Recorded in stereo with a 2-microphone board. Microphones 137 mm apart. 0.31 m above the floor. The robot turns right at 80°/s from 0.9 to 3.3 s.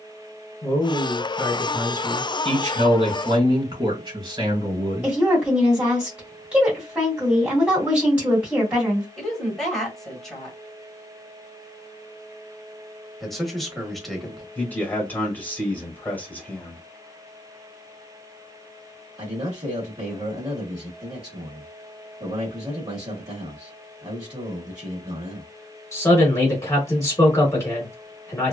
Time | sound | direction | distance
0.6 | a man speaking | 130° left | 1.9 m
2.5 | a man speaking | 115° right | 1.8 m
5.0 | a woman speaking | 10° right (ahead or behind) | 1.3 m
9.2 | a woman speaking | 5° left (ahead or behind) | 1.2 m
13.2 | a man speaking | centre (ahead or behind) | 1.0 m
14.6 | a man speaking | 15° left (ahead or behind) | 1.5 m
19.2 | a man speaking | 40° right (ahead or behind) | 1.1 m
25.9 | a man speaking | 20° left (ahead or behind) | 1.0 m